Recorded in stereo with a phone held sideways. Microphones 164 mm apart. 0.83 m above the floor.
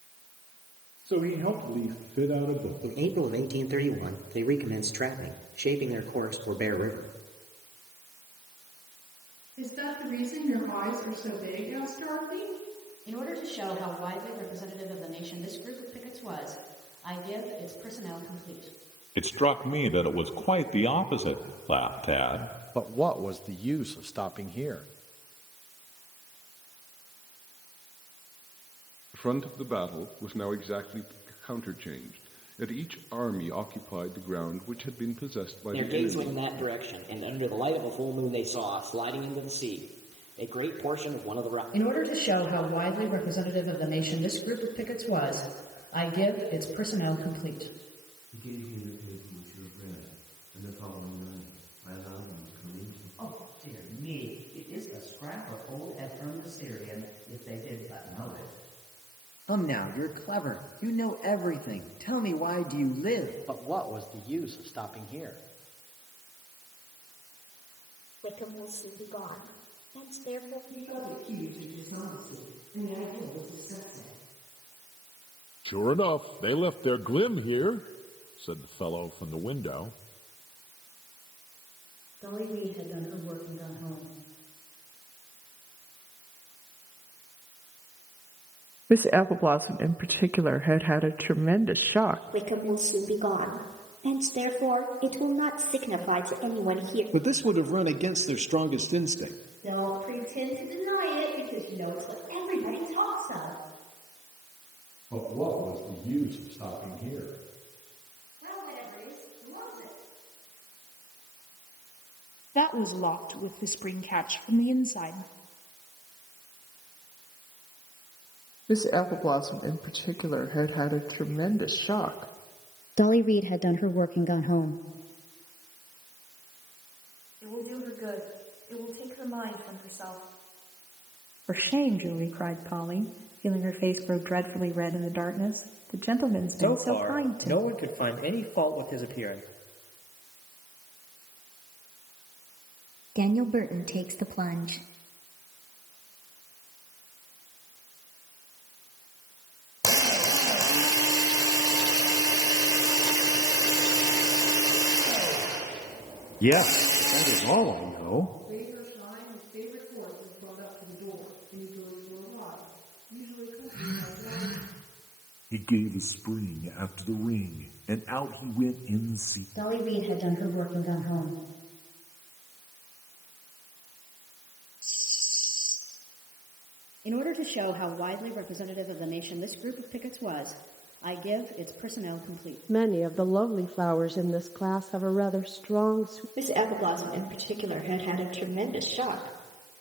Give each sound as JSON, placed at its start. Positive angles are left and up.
{"t": 1.1, "sound": "a man speaking", "side_deg": -75, "distance_m": 1.7}
{"t": 2.8, "sound": "a man speaking", "side_deg": -75, "distance_m": 1.7}
{"t": 9.6, "sound": "a woman speaking", "side_deg": -60, "distance_m": 9.0}
{"t": 13.1, "sound": "a woman speaking", "side_deg": -5, "distance_m": 6.5}
{"t": 19.2, "sound": "a man speaking", "side_deg": 40, "distance_m": 1.2}
{"t": 22.8, "sound": "a man speaking", "side_deg": 5, "distance_m": 0.7}
{"t": 29.1, "sound": "a man speaking", "side_deg": -5, "distance_m": 1.0}
{"t": 35.7, "sound": "a man speaking", "side_deg": -40, "distance_m": 2.0}
{"t": 41.7, "sound": "a woman speaking", "side_deg": 65, "distance_m": 4.0}
{"t": 48.3, "sound": "a man speaking", "side_deg": -20, "distance_m": 8.0}
{"t": 53.2, "sound": "a man speaking", "side_deg": 0, "distance_m": 7.5}
{"t": 59.5, "sound": "a man speaking", "side_deg": 60, "distance_m": 1.7}
{"t": 63.5, "sound": "a man speaking", "side_deg": 5, "distance_m": 1.9}
{"t": 68.2, "sound": "a woman speaking", "side_deg": 40, "distance_m": 3.0}
{"t": 70.7, "sound": "a woman speaking", "side_deg": -55, "distance_m": 10.0}
{"t": 75.7, "sound": "a man speaking", "side_deg": 35, "distance_m": 0.6}
{"t": 82.2, "sound": "a woman speaking", "side_deg": -10, "distance_m": 4.5}
{"t": 88.9, "sound": "a woman speaking", "side_deg": -10, "distance_m": 0.7}
{"t": 92.3, "sound": "a woman speaking", "side_deg": -45, "distance_m": 2.5}
{"t": 97.1, "sound": "a man speaking", "side_deg": -45, "distance_m": 1.2}
{"t": 99.6, "sound": "a woman speaking", "side_deg": -55, "distance_m": 5.5}
{"t": 105.1, "sound": "a man speaking", "side_deg": -10, "distance_m": 7.5}
{"t": 108.4, "sound": "a woman speaking", "side_deg": -70, "distance_m": 9.0}
{"t": 112.5, "sound": "a woman speaking", "side_deg": 55, "distance_m": 1.2}
{"t": 118.7, "sound": "a woman speaking", "side_deg": 25, "distance_m": 1.3}
{"t": 123.0, "sound": "a woman speaking", "side_deg": 55, "distance_m": 0.7}
{"t": 127.4, "sound": "a woman speaking", "side_deg": -10, "distance_m": 5.0}
{"t": 131.5, "sound": "a woman speaking", "side_deg": -15, "distance_m": 1.6}
{"t": 136.6, "sound": "a man speaking", "side_deg": 60, "distance_m": 1.4}
{"t": 143.2, "sound": "a woman speaking", "side_deg": -55, "distance_m": 1.2}
{"t": 149.8, "sound": "a drill", "side_deg": -20, "distance_m": 4.0}
{"t": 156.4, "sound": "a man speaking", "side_deg": 55, "distance_m": 0.8}
{"t": 158.5, "sound": "a woman speaking", "side_deg": -80, "distance_m": 8.0}
{"t": 163.6, "sound": "a phone buzzing", "side_deg": 70, "distance_m": 3.5}
{"t": 165.5, "sound": "a man speaking", "side_deg": 15, "distance_m": 1.1}
{"t": 169.6, "sound": "a woman speaking", "side_deg": 50, "distance_m": 4.5}
{"t": 174.8, "sound": "a rattle", "side_deg": 50, "distance_m": 1.7}
{"t": 177.1, "sound": "a woman speaking", "side_deg": -50, "distance_m": 1.4}
{"t": 182.7, "sound": "a woman speaking", "side_deg": 5, "distance_m": 0.5}
{"t": 186.4, "sound": "a woman speaking", "side_deg": -50, "distance_m": 3.0}